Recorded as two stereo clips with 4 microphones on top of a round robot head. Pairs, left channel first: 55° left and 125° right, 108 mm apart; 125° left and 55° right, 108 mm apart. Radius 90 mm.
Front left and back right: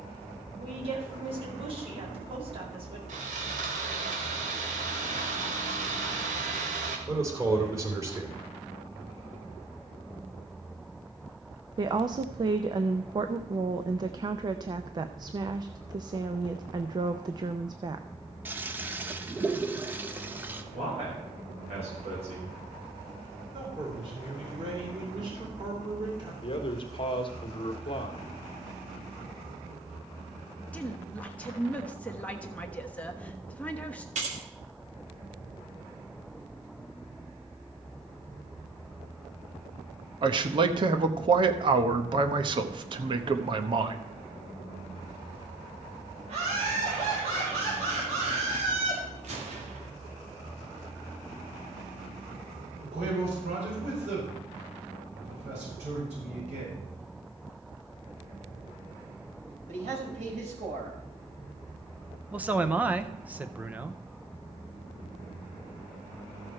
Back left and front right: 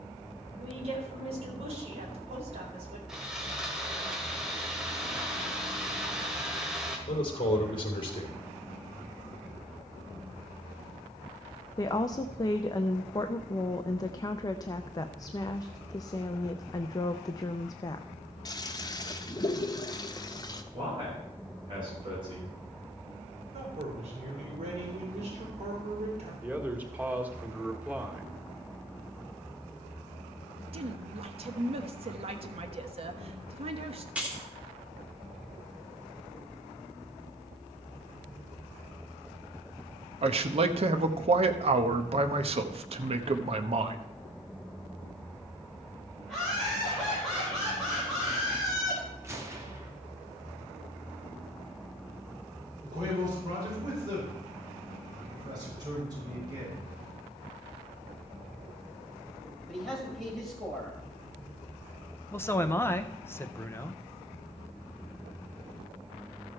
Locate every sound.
0.6 s a woman speaking: 85° right, 4.5 m
3.1 s sawing: 135° right, 1.6 m
7.1 s a man speaking: 170° left, 2.5 m
11.8 s a woman speaking: 175° right, 0.6 m
18.4 s a toilet flushing: 165° left, 1.0 m
20.7 s a man speaking: 100° right, 5.5 m
23.5 s a man speaking: 80° right, 3.5 m
26.4 s a man speaking: 25° left, 1.6 m
30.7 s a woman speaking: 25° right, 1.2 m
34.1 s keys jangling: 130° right, 2 m
40.2 s a man speaking: 80° right, 1.0 m
46.3 s laughter: 145° right, 3.5 m
49.2 s a gunshot: 115° right, 2 m
52.8 s a man speaking: 105° right, 5.5 m
59.7 s a man speaking: 145° right, 5 m
62.3 s a man speaking: 170° left, 0.8 m